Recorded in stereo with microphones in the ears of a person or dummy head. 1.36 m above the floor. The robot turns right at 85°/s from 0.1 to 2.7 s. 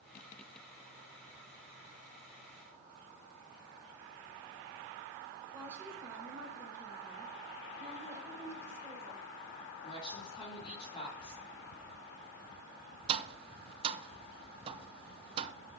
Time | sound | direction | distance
5.5 | a woman speaking | 10° right (ahead or behind) | 6.5 m
9.8 | a woman speaking | 35° left (ahead or behind) | 3.5 m
13.1 | tapping | 30° right (ahead or behind) | 0.8 m